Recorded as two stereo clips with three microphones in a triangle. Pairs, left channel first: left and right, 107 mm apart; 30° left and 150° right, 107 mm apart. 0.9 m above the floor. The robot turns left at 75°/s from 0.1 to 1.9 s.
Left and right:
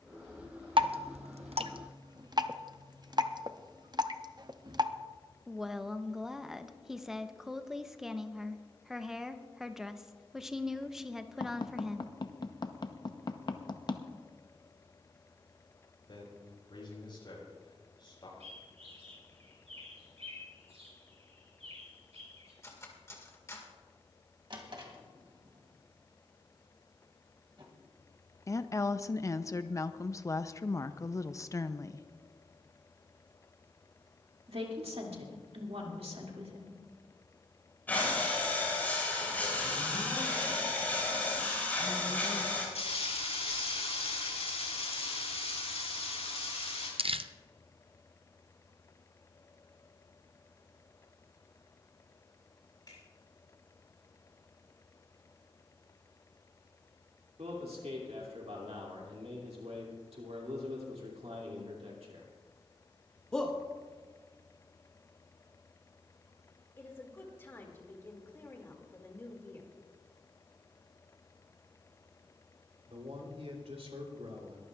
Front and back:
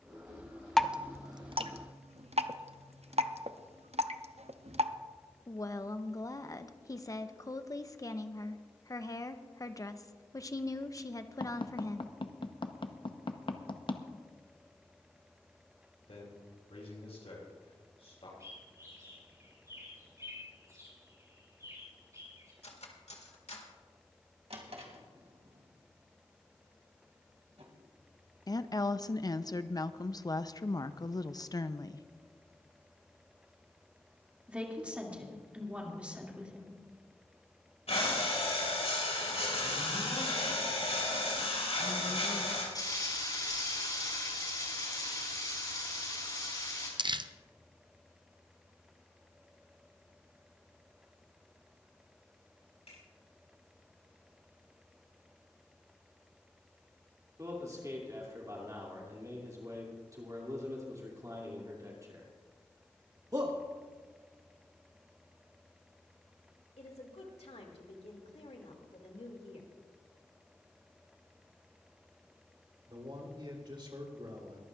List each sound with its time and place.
0.8 s dripping: 55° right, 0.6 m; by 4.9 s 140° right, 0.6 m
5.5 s a woman speaking: 5° right, 0.7 m
11.4 s tapping: 55° left, 0.8 m
16.1 s a man speaking: 50° left, 6 m
18.4 s a bird: 90° right, 5.5 m
22.6 s cutlery clinking: 25° left, 2.0 m
24.5 s a drawer: 130° right, 2.5 m
28.5 s a woman speaking: 50° left, 0.5 m
34.5 s a woman speaking: 70° right, 2.5 m
37.9 s breathing: 15° left, 5 m
42.8 s frying: 80° left, 7 m
47.0 s crumpling: 110° right, 0.5 m
52.9 s a finger snap: 40° left, 7 m
57.4 s a man speaking: 90° right, 2.5 m
63.3 s a shout: 170° left, 1.1 m
66.8 s a woman speaking: 25° left, 2.5 m
72.9 s a man speaking: 110° right, 3 m